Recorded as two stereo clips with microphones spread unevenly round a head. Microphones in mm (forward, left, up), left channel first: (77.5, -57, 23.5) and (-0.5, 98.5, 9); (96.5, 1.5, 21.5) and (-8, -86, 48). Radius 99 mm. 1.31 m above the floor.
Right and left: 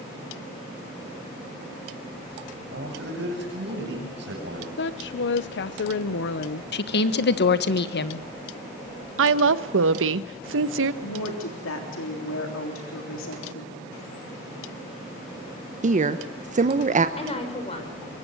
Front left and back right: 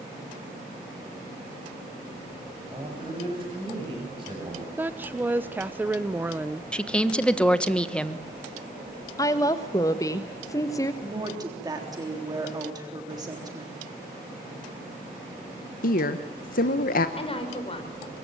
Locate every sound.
2.7 s a man speaking: 155° left, 7 m
4.8 s a woman speaking: 60° right, 1.0 m
6.7 s a woman speaking: 40° right, 1.6 m
9.2 s a woman speaking: 115° left, 1.2 m
11.0 s a woman speaking: 75° right, 3.5 m
15.8 s a woman speaking: 70° left, 1.0 m
17.2 s a woman speaking: 10° right, 5 m